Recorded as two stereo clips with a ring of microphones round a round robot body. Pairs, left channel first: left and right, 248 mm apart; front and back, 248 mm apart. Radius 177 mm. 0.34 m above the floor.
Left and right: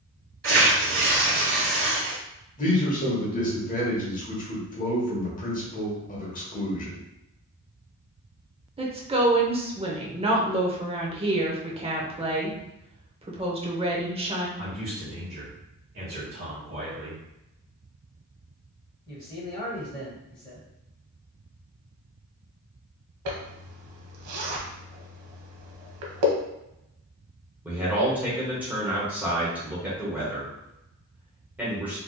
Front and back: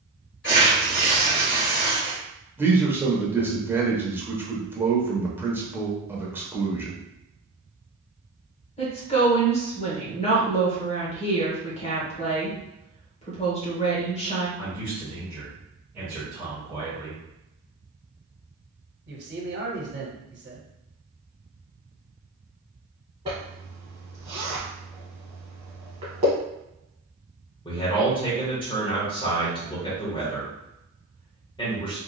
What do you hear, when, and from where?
0.4 s tearing paper: 50° right, 1.5 m
2.6 s a man speaking: 105° left, 0.9 m
8.8 s a woman speaking: 45° right, 0.9 m
14.6 s a man speaking: 100° right, 1.4 m
19.1 s a man speaking: 160° left, 1.4 m
23.2 s a zipper: 105° right, 0.6 m
27.6 s a man speaking: 20° right, 1.1 m